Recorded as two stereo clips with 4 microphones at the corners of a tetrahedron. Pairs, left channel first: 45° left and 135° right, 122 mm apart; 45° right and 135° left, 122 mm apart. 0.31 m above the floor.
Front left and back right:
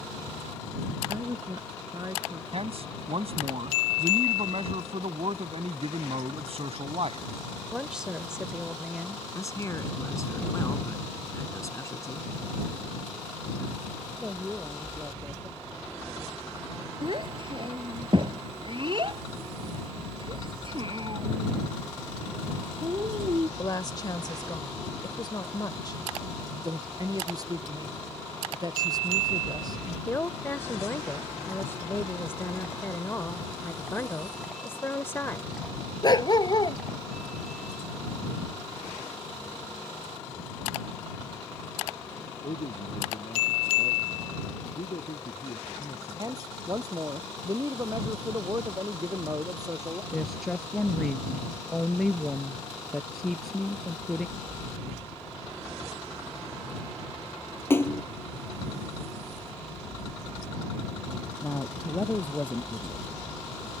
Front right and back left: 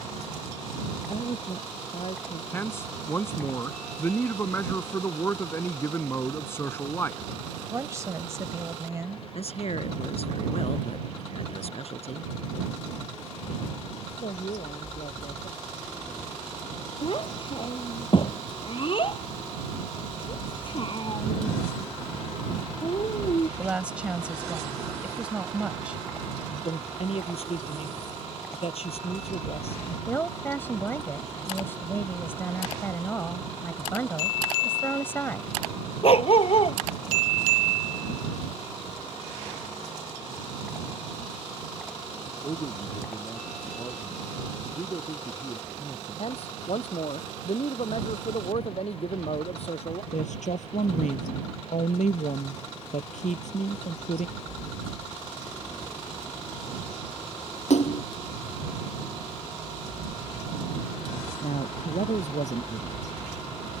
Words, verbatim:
Hence, once more, the need of a measure for the worth of any given mode of social life. Lunch, sir, said the old man. This hair it works very well, but I have no specialty. The last chance is gone. It was not much. Don't any of you speak to me. That she smooths your dress. The old-fashioned blanket, in which the baby was done up cut and all, like a bundle, was thrown aside. Hence, once more, the need of a measure for the worth of any given mode of social life. There's just one reason, only one, that keeps me from putting... Now, Carruthers was an idiot.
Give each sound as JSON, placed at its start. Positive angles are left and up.
{"t": 1.1, "sound": "a woman speaking", "azimuth_deg": -75}
{"t": 2.5, "sound": "a man speaking", "azimuth_deg": -110}
{"t": 7.7, "sound": "a woman speaking", "azimuth_deg": 150}
{"t": 9.3, "sound": "a man speaking", "azimuth_deg": -20}
{"t": 14.2, "sound": "a woman speaking", "azimuth_deg": -55}
{"t": 17.0, "sound": "a child speaking", "azimuth_deg": -90}
{"t": 23.6, "sound": "a woman speaking", "azimuth_deg": 65}
{"t": 26.5, "sound": "a man speaking", "azimuth_deg": -80}
{"t": 30.1, "sound": "a woman speaking", "azimuth_deg": 0}
{"t": 36.0, "sound": "a dog barking", "azimuth_deg": -10}
{"t": 42.4, "sound": "a man speaking", "azimuth_deg": 20}
{"t": 46.2, "sound": "a man speaking", "azimuth_deg": -75}
{"t": 50.1, "sound": "a woman speaking", "azimuth_deg": -45}
{"t": 57.7, "sound": "a splash", "azimuth_deg": -25}
{"t": 61.4, "sound": "a man speaking", "azimuth_deg": -30}